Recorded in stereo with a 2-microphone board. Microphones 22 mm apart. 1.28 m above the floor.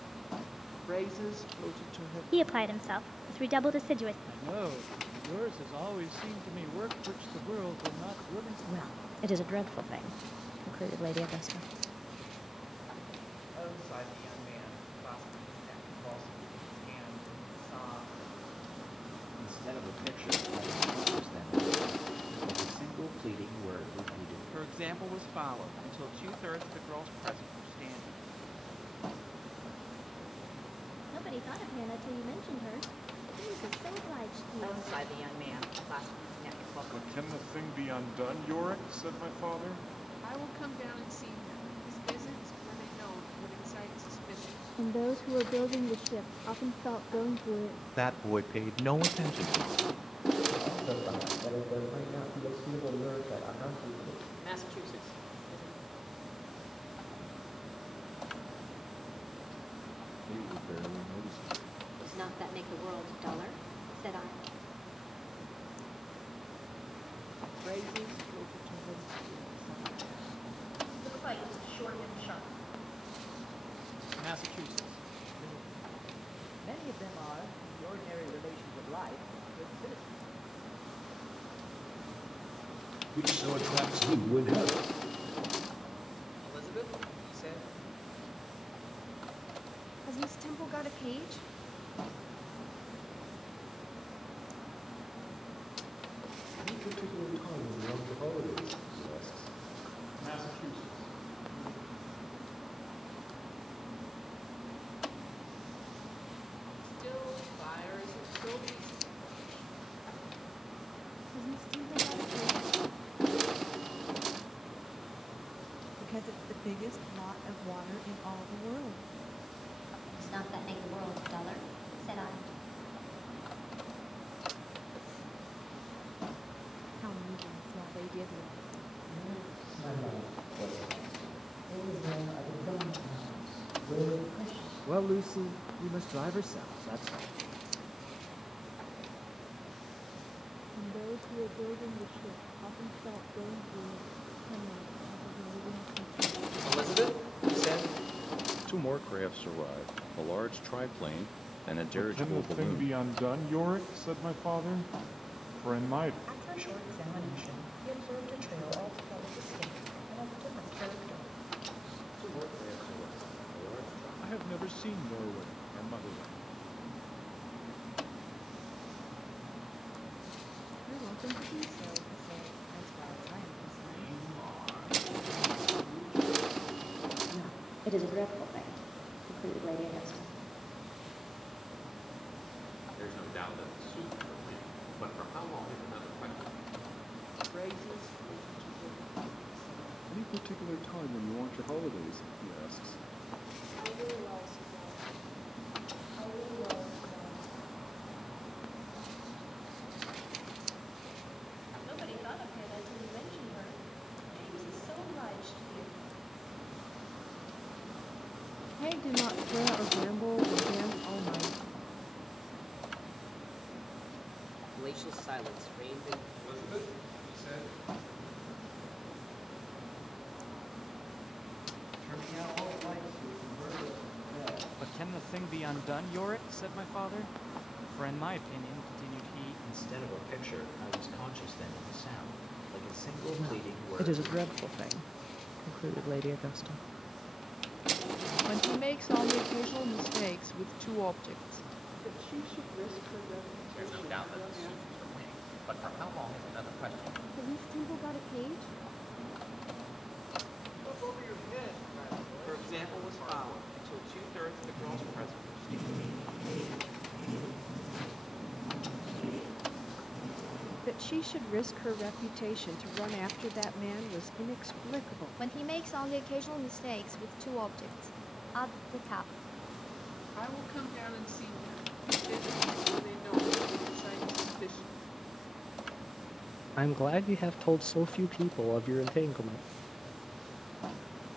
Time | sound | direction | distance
0.9 | a woman speaking | 20° left (ahead or behind) | 2 m
2.3 | a woman speaking | 25° right (ahead or behind) | 0.7 m
4.3 | a man speaking | 80° right | 0.8 m
8.7 | a woman speaking | 20° right (ahead or behind) | 1.0 m
13.6 | a woman speaking | 35° left (ahead or behind) | 7.5 m
19.4 | a man speaking | 75° right (ahead or behind) | 3 m
24.5 | a woman speaking | 80° right | 1.1 m
31.1 | a woman speaking | 25° left (ahead or behind) | 1.6 m
34.6 | a woman speaking | 35° right (ahead or behind) | 5.5 m
36.9 | a man speaking | 55° right (ahead or behind) | 2.5 m
40.2 | a woman speaking | 10° left (ahead or behind) | 3 m
44.8 | a woman speaking | 55° left (ahead or behind) | 0.6 m
48.0 | a man speaking | 20° left (ahead or behind) | 0.9 m
50.5 | a man speaking | 35° left (ahead or behind) | 5.5 m
54.4 | a woman speaking | 20° left (ahead or behind) | 5.5 m
60.3 | a man speaking | 10° right (ahead or behind) | 1.4 m
62.0 | a woman speaking | 55° right (ahead or behind) | 4.5 m
67.6 | a woman speaking | 75° right (ahead or behind) | 1.2 m
71.0 | a woman speaking | 85° left | 8 m
74.2 | a woman speaking | 75° right (ahead or behind) | 1.5 m
76.6 | a man speaking | 5° left (ahead or behind) | 2 m
83.2 | a man speaking | 40° right (ahead or behind) | 4 m
86.4 | a man speaking | 15° left (ahead or behind) | 4 m
90.1 | a woman speaking | 25° left (ahead or behind) | 1.8 m
96.6 | a man speaking | 65° left (ahead or behind) | 5 m
100.2 | a woman speaking | 30° left (ahead or behind) | 7.5 m
106.8 | a woman speaking | 80° left | 5 m
111.3 | a woman speaking | 45° right (ahead or behind) | 1.4 m
116.0 | a woman speaking | centre (ahead or behind) | 1.9 m
120.2 | a woman speaking | 20° left (ahead or behind) | 8 m
127.0 | a woman speaking | 70° right (ahead or behind) | 1.3 m
129.1 | a man speaking | 30° left (ahead or behind) | 7 m
134.9 | a man speaking | 40° right (ahead or behind) | 1.1 m
140.8 | a woman speaking | 60° right (ahead or behind) | 0.6 m
146.7 | a man speaking | 20° left (ahead or behind) | 5 m
148.7 | a man speaking | 75° left (ahead or behind) | 0.9 m
152.0 | a man speaking | 50° right (ahead or behind) | 1.2 m
156.3 | a woman speaking | 60° right (ahead or behind) | 6.5 m
162.2 | a man speaking | 30° left (ahead or behind) | 4 m
164.2 | a man speaking | 55° left (ahead or behind) | 0.7 m
170.9 | a woman speaking | 10° left (ahead or behind) | 1.4 m
173.9 | a man speaking | 30° right (ahead or behind) | 10 m
177.3 | a woman speaking | 50° left (ahead or behind) | 3.5 m
183.0 | a man speaking | 65° left (ahead or behind) | 5.5 m
187.5 | a woman speaking | 25° left (ahead or behind) | 2.5 m
190.1 | a man speaking | 75° left (ahead or behind) | 2.0 m
193.8 | a woman speaking | 30° right (ahead or behind) | 5 m
196.2 | a woman speaking | 30° left (ahead or behind) | 6.5 m
201.9 | a woman speaking | 30° left (ahead or behind) | 8.5 m
208.8 | a woman speaking | 85° left | 1.1 m
214.7 | a man speaking | 30° right (ahead or behind) | 3 m
216.3 | a man speaking | 15° left (ahead or behind) | 9.5 m
222.0 | a man speaking | 35° right (ahead or behind) | 9.5 m
224.8 | a man speaking | 45° left (ahead or behind) | 0.6 m
229.6 | a man speaking | 55° left (ahead or behind) | 4.5 m
233.3 | a woman speaking | 35° right (ahead or behind) | 0.5 m
238.5 | a woman speaking | 70° left (ahead or behind) | 0.6 m
242.0 | a woman speaking | 60° right (ahead or behind) | 4 m
243.8 | a man speaking | 15° right (ahead or behind) | 5.5 m
247.4 | a woman speaking | 55° left (ahead or behind) | 0.5 m
250.7 | a man speaking | 80° left | 5.5 m
252.4 | a woman speaking | 10° left (ahead or behind) | 4.5 m
254.8 | writing | centre (ahead or behind) | 9.5 m
260.9 | a woman speaking | 30° left (ahead or behind) | 0.5 m
265.4 | a woman speaking | 50° left (ahead or behind) | 0.8 m
270.4 | a woman speaking | 70° left (ahead or behind) | 3.5 m
276.8 | a man speaking | 50° left (ahead or behind) | 0.6 m